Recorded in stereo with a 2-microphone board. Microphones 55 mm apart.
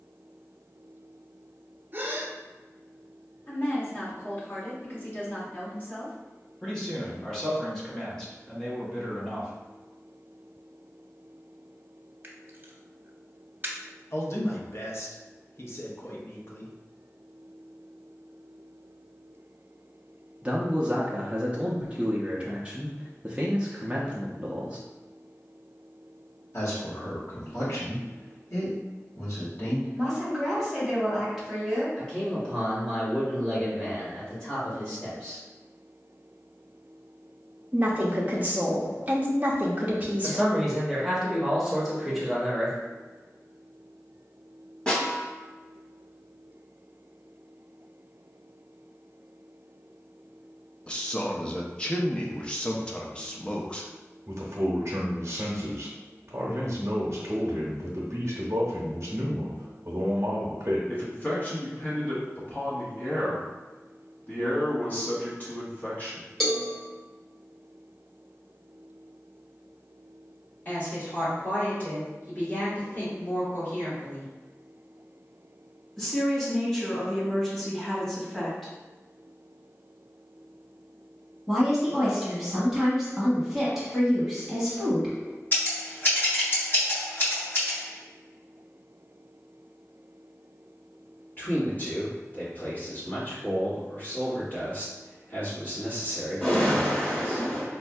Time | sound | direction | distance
1.9 | a gasp | 35° right (ahead or behind) | 0.6 m
3.5 | a woman speaking | 40° left (ahead or behind) | 1.7 m
6.6 | a man speaking | 10° left (ahead or behind) | 1.1 m
12.2 | a camera shutter | 40° right (ahead or behind) | 0.6 m
14.1 | a man speaking | 50° left (ahead or behind) | 0.7 m
20.4 | a man speaking | 20° right (ahead or behind) | 0.5 m
26.5 | a man speaking | 50° left (ahead or behind) | 1.2 m
29.9 | a woman speaking | centre (ahead or behind) | 1.5 m
32.0 | a man speaking | 15° left (ahead or behind) | 1.9 m
37.7 | a woman speaking | 25° right (ahead or behind) | 0.7 m
40.2 | a man speaking | 5° right (ahead or behind) | 1.1 m
44.9 | a snare drum | 20° left (ahead or behind) | 1.4 m
50.9 | a man speaking | 20° left (ahead or behind) | 0.5 m
54.3 | a man speaking | 55° right (ahead or behind) | 0.8 m
60.9 | a man speaking | 30° left (ahead or behind) | 1.2 m
66.4 | a cowbell | 10° left (ahead or behind) | 1.4 m
70.7 | a woman speaking | 35° left (ahead or behind) | 1.7 m
76.0 | a woman speaking | 10° left (ahead or behind) | 1.7 m
81.5 | a woman speaking | 5° right (ahead or behind) | 1.2 m
85.5 | scissors | 40° left (ahead or behind) | 1.3 m
91.4 | a man speaking | 35° left (ahead or behind) | 1.5 m
96.4 | a whoosh | 25° left (ahead or behind) | 0.8 m